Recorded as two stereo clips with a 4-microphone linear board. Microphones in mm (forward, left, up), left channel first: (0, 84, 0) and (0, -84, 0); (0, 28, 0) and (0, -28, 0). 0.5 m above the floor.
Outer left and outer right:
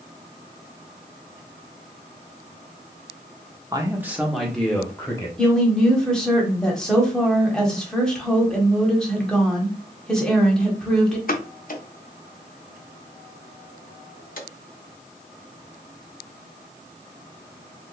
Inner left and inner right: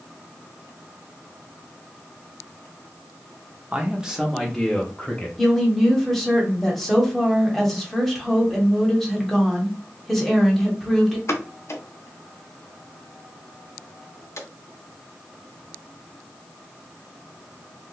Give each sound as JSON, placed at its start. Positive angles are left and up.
{"t": 3.7, "sound": "a man speaking", "side_deg": -25, "distance_m": 0.7}
{"t": 5.4, "sound": "a woman speaking", "side_deg": 5, "distance_m": 1.1}
{"t": 11.3, "sound": "a pop", "side_deg": 55, "distance_m": 0.6}